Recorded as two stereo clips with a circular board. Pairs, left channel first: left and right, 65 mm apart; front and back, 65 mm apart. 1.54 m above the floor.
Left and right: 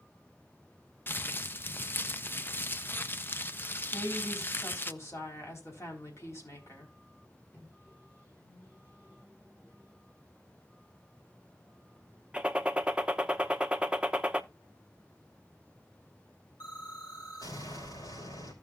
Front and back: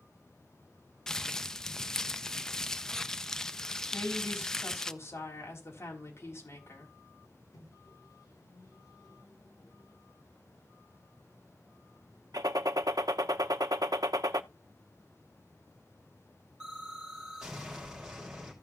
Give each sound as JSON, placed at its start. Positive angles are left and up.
{"t": 1.1, "sound": "crumpling", "azimuth_deg": 75, "distance_m": 0.6}
{"t": 3.9, "sound": "a woman speaking", "azimuth_deg": 45, "distance_m": 4.0}
{"t": 7.5, "sound": "a microwave", "azimuth_deg": 25, "distance_m": 4.5}
{"t": 12.3, "sound": "a gunshot", "azimuth_deg": -160, "distance_m": 0.7}
{"t": 16.6, "sound": "an explosion", "azimuth_deg": 100, "distance_m": 4.0}